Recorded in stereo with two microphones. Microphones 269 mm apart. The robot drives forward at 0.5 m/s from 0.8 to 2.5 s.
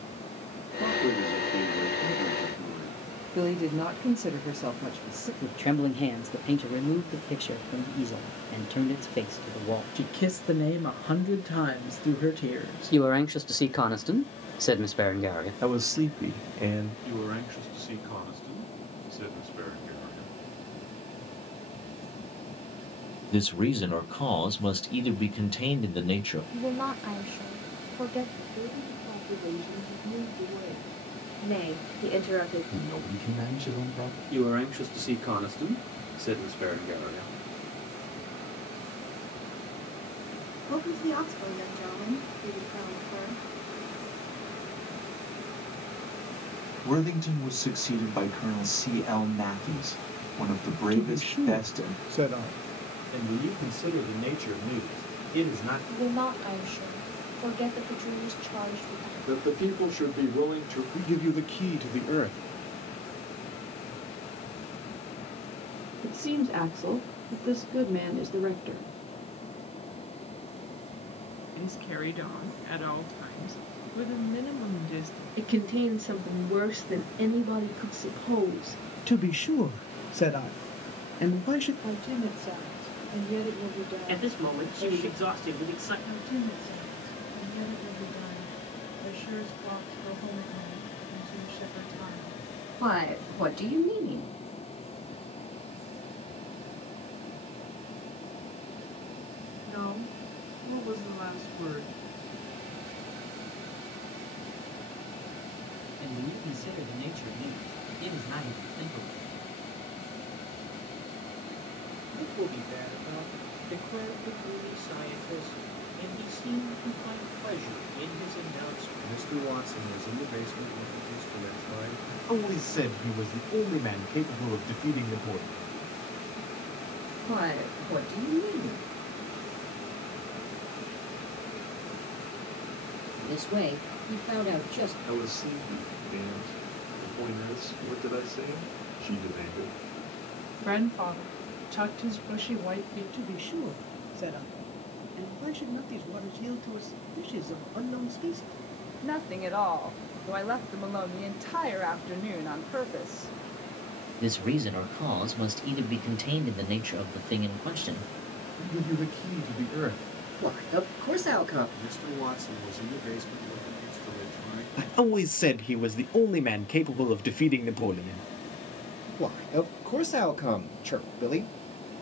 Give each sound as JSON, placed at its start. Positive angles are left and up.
{"t": 0.8, "sound": "a man speaking", "side_deg": 40, "distance_m": 1.3}
{"t": 3.3, "sound": "a woman speaking", "side_deg": -25, "distance_m": 0.8}
{"t": 5.4, "sound": "a man speaking", "side_deg": 20, "distance_m": 0.5}
{"t": 9.9, "sound": "a man speaking", "side_deg": 45, "distance_m": 0.7}
{"t": 12.9, "sound": "a man speaking", "side_deg": 15, "distance_m": 0.5}
{"t": 15.6, "sound": "a man speaking", "side_deg": -10, "distance_m": 0.7}
{"t": 17.0, "sound": "a man speaking", "side_deg": -55, "distance_m": 2.0}
{"t": 23.3, "sound": "a man speaking", "side_deg": 20, "distance_m": 0.7}
{"t": 26.5, "sound": "a woman speaking", "side_deg": -5, "distance_m": 0.9}
{"t": 28.4, "sound": "a woman speaking", "side_deg": -70, "distance_m": 1.6}
{"t": 31.4, "sound": "a woman speaking", "side_deg": 55, "distance_m": 1.6}
{"t": 32.7, "sound": "a man speaking", "side_deg": -5, "distance_m": 1.8}
{"t": 34.3, "sound": "a man speaking", "side_deg": -25, "distance_m": 1.5}
{"t": 40.7, "sound": "a woman speaking", "side_deg": 10, "distance_m": 2.0}
{"t": 46.8, "sound": "a man speaking", "side_deg": 10, "distance_m": 1.6}
{"t": 50.9, "sound": "a man speaking", "side_deg": -20, "distance_m": 0.5}
{"t": 53.1, "sound": "a man speaking", "side_deg": -75, "distance_m": 1.9}
{"t": 55.9, "sound": "a woman speaking", "side_deg": -20, "distance_m": 2.0}
{"t": 59.3, "sound": "a man speaking", "side_deg": -60, "distance_m": 1.8}
{"t": 60.9, "sound": "a man speaking", "side_deg": 20, "distance_m": 0.8}
{"t": 66.0, "sound": "a woman speaking", "side_deg": -30, "distance_m": 2.0}
{"t": 71.5, "sound": "a woman speaking", "side_deg": 55, "distance_m": 0.8}
{"t": 75.4, "sound": "a woman speaking", "side_deg": -45, "distance_m": 0.9}
{"t": 79.1, "sound": "a man speaking", "side_deg": 25, "distance_m": 0.8}
{"t": 81.8, "sound": "a woman speaking", "side_deg": -20, "distance_m": 1.7}
{"t": 84.1, "sound": "a man speaking", "side_deg": -60, "distance_m": 2.0}
{"t": 86.1, "sound": "a woman speaking", "side_deg": 60, "distance_m": 1.5}
{"t": 92.8, "sound": "a woman speaking", "side_deg": -50, "distance_m": 1.9}
{"t": 99.7, "sound": "a woman speaking", "side_deg": -65, "distance_m": 2.0}
{"t": 106.0, "sound": "a man speaking", "side_deg": -60, "distance_m": 2.5}
{"t": 112.2, "sound": "a man speaking", "side_deg": -40, "distance_m": 1.6}
{"t": 119.0, "sound": "a man speaking", "side_deg": -45, "distance_m": 1.4}
{"t": 122.1, "sound": "a man speaking", "side_deg": 15, "distance_m": 1.1}
{"t": 127.3, "sound": "a woman speaking", "side_deg": -40, "distance_m": 1.0}
{"t": 133.2, "sound": "a man speaking", "side_deg": -50, "distance_m": 1.8}
{"t": 135.1, "sound": "a man speaking", "side_deg": -70, "distance_m": 1.5}
{"t": 140.7, "sound": "a woman speaking", "side_deg": -40, "distance_m": 1.8}
{"t": 143.1, "sound": "a man speaking", "side_deg": -25, "distance_m": 1.0}
{"t": 149.0, "sound": "a woman speaking", "side_deg": 0, "distance_m": 0.7}
{"t": 154.2, "sound": "a man speaking", "side_deg": -30, "distance_m": 0.9}
{"t": 158.6, "sound": "a man speaking", "side_deg": -10, "distance_m": 0.9}
{"t": 160.4, "sound": "a man speaking", "side_deg": -50, "distance_m": 1.1}
{"t": 161.8, "sound": "a man speaking", "side_deg": 20, "distance_m": 1.7}
{"t": 164.8, "sound": "a man speaking", "side_deg": 30, "distance_m": 0.5}
{"t": 169.2, "sound": "a man speaking", "side_deg": 25, "distance_m": 0.8}